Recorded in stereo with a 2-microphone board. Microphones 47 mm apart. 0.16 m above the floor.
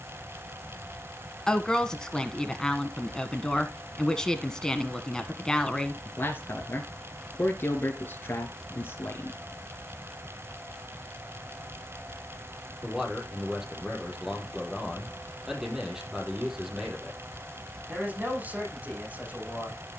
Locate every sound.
1.5 s a woman speaking: 15° left (ahead or behind), 1.2 m
6.0 s a man speaking: 45° left (ahead or behind), 2 m
12.8 s a man speaking: 10° right (ahead or behind), 4.5 m
17.9 s a man speaking: 30° right (ahead or behind), 7 m